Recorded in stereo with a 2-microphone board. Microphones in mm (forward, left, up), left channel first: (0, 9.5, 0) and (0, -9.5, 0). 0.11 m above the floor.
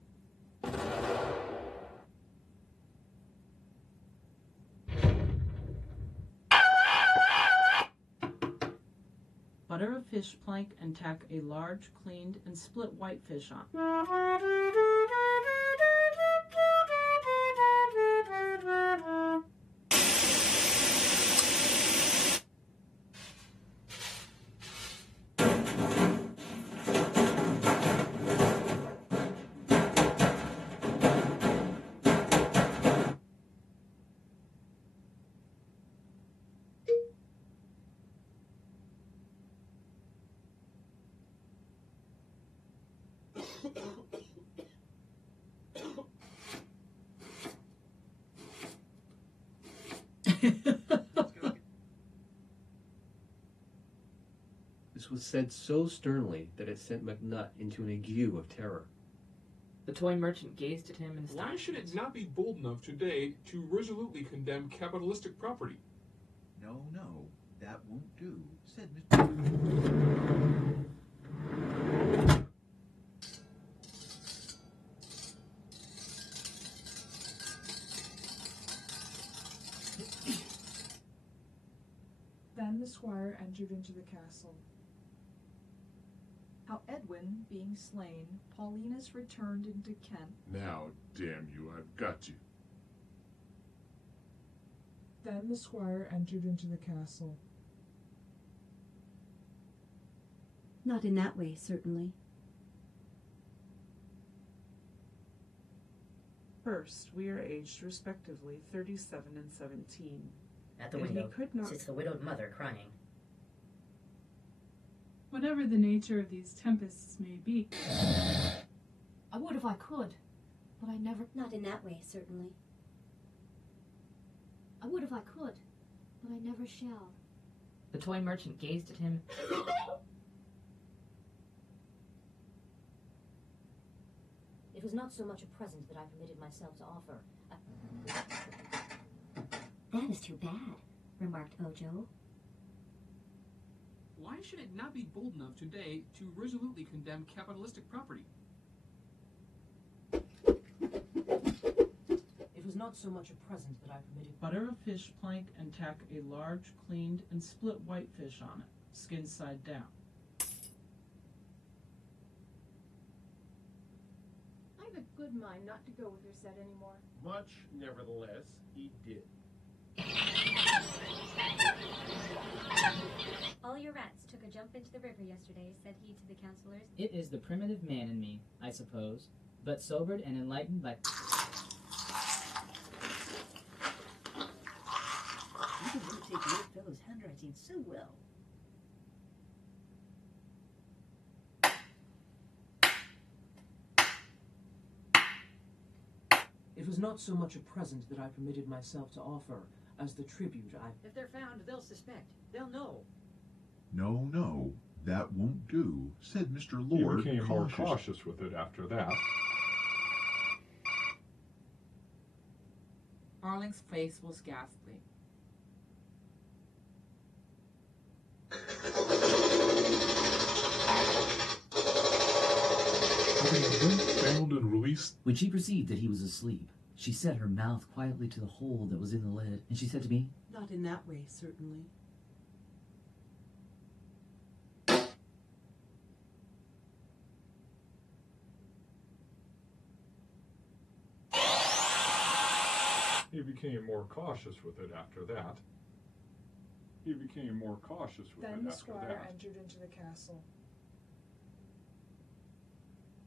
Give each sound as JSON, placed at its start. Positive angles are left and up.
{"t": 0.6, "sound": "an explosion", "side_deg": 20, "distance_m": 1.2}
{"t": 4.9, "sound": "a whoosh", "side_deg": -30, "distance_m": 1.1}
{"t": 6.5, "sound": "a scream", "side_deg": 0, "distance_m": 1.4}
{"t": 8.2, "sound": "knocking", "side_deg": 30, "distance_m": 1.4}
{"t": 9.7, "sound": "a woman speaking", "side_deg": 5, "distance_m": 1.2}
{"t": 13.7, "sound": "a flute", "side_deg": 10, "distance_m": 0.6}
{"t": 19.9, "sound": "a hiss", "side_deg": -50, "distance_m": 0.5}
{"t": 21.4, "sound": "chewing", "side_deg": -60, "distance_m": 0.6}
{"t": 23.1, "sound": "footsteps", "side_deg": 35, "distance_m": 1.2}
{"t": 25.4, "sound": "a rattle", "side_deg": 5, "distance_m": 1.0}
{"t": 36.9, "sound": "a cowbell", "side_deg": -15, "distance_m": 0.6}
{"t": 43.4, "sound": "a cough", "side_deg": 10, "distance_m": 1.5}
{"t": 46.2, "sound": "chopping", "side_deg": 30, "distance_m": 2.0}
{"t": 50.2, "sound": "a giggle", "side_deg": 0, "distance_m": 1.0}
{"t": 55.0, "sound": "a man speaking", "side_deg": -5, "distance_m": 1.6}
{"t": 59.9, "sound": "a woman speaking", "side_deg": -25, "distance_m": 1.7}
{"t": 61.3, "sound": "a man speaking", "side_deg": -35, "distance_m": 2.0}
{"t": 66.6, "sound": "a man speaking", "side_deg": 0, "distance_m": 1.6}
{"t": 69.1, "sound": "a sliding door", "side_deg": 30, "distance_m": 0.6}
{"t": 73.2, "sound": "a clink", "side_deg": 20, "distance_m": 1.1}
{"t": 80.0, "sound": "a sneeze", "side_deg": 20, "distance_m": 1.3}
{"t": 82.6, "sound": "a woman speaking", "side_deg": 15, "distance_m": 1.3}
{"t": 86.7, "sound": "a woman speaking", "side_deg": 20, "distance_m": 1.2}
{"t": 90.5, "sound": "a man speaking", "side_deg": -20, "distance_m": 1.1}
{"t": 95.2, "sound": "a woman speaking", "side_deg": -15, "distance_m": 1.9}
{"t": 100.8, "sound": "a woman speaking", "side_deg": 25, "distance_m": 1.7}
{"t": 106.7, "sound": "a woman speaking", "side_deg": -50, "distance_m": 1.9}
{"t": 110.8, "sound": "a man speaking", "side_deg": 15, "distance_m": 1.8}
{"t": 115.3, "sound": "a woman speaking", "side_deg": 15, "distance_m": 1.6}
{"t": 117.7, "sound": "snoring", "side_deg": -45, "distance_m": 0.6}
{"t": 119.3, "sound": "a woman speaking", "side_deg": -5, "distance_m": 2.5}
{"t": 121.3, "sound": "a woman speaking", "side_deg": -35, "distance_m": 2.5}
{"t": 124.8, "sound": "a woman speaking", "side_deg": 5, "distance_m": 2.5}
{"t": 127.9, "sound": "a woman speaking", "side_deg": -25, "distance_m": 1.7}
{"t": 129.3, "sound": "laughter", "side_deg": -5, "distance_m": 2.0}
{"t": 134.7, "sound": "a woman speaking", "side_deg": -15, "distance_m": 2.0}
{"t": 137.7, "sound": "dishes clattering", "side_deg": -25, "distance_m": 1.6}
{"t": 139.9, "sound": "a woman speaking", "side_deg": 20, "distance_m": 1.6}
{"t": 144.2, "sound": "a man speaking", "side_deg": 0, "distance_m": 1.1}
{"t": 150.1, "sound": "a whoosh", "side_deg": -45, "distance_m": 0.8}
{"t": 152.5, "sound": "a woman speaking", "side_deg": -30, "distance_m": 2.5}
{"t": 154.4, "sound": "a woman speaking", "side_deg": 30, "distance_m": 1.5}
{"t": 160.4, "sound": "a dropped coin", "side_deg": 15, "distance_m": 1.3}
{"t": 164.8, "sound": "a woman speaking", "side_deg": -40, "distance_m": 1.3}
{"t": 167.2, "sound": "a man speaking", "side_deg": 5, "distance_m": 1.2}
{"t": 170.0, "sound": "a bird", "side_deg": -30, "distance_m": 0.6}
{"t": 173.6, "sound": "a woman speaking", "side_deg": -30, "distance_m": 1.7}
{"t": 177.0, "sound": "a man speaking", "side_deg": 0, "distance_m": 2.5}
{"t": 181.0, "sound": "chewing", "side_deg": 20, "distance_m": 0.6}
{"t": 185.8, "sound": "a man speaking", "side_deg": -35, "distance_m": 1.6}
{"t": 191.6, "sound": "a clap", "side_deg": 45, "distance_m": 1.3}
{"t": 196.8, "sound": "a woman speaking", "side_deg": -5, "distance_m": 1.8}
{"t": 201.0, "sound": "a man speaking", "side_deg": -20, "distance_m": 1.1}
{"t": 203.9, "sound": "a man speaking", "side_deg": 30, "distance_m": 1.7}
{"t": 206.9, "sound": "a man speaking", "side_deg": -25, "distance_m": 1.7}
{"t": 209.1, "sound": "typing on a keyboard", "side_deg": 50, "distance_m": 0.8}
{"t": 213.4, "sound": "a woman speaking", "side_deg": 5, "distance_m": 1.3}
{"t": 218.5, "sound": "a drill", "side_deg": 30, "distance_m": 1.5}
{"t": 223.4, "sound": "a man speaking", "side_deg": -30, "distance_m": 1.6}
{"t": 225.2, "sound": "a man speaking", "side_deg": 20, "distance_m": 1.5}
{"t": 230.5, "sound": "a woman speaking", "side_deg": 0, "distance_m": 1.7}
{"t": 234.9, "sound": "a snare drum", "side_deg": 5, "distance_m": 0.7}
{"t": 241.3, "sound": "sawing", "side_deg": 50, "distance_m": 0.5}
{"t": 243.3, "sound": "a man speaking", "side_deg": 15, "distance_m": 2.0}
{"t": 247.1, "sound": "a man speaking", "side_deg": 5, "distance_m": 1.6}
{"t": 248.4, "sound": "a woman speaking", "side_deg": -35, "distance_m": 1.4}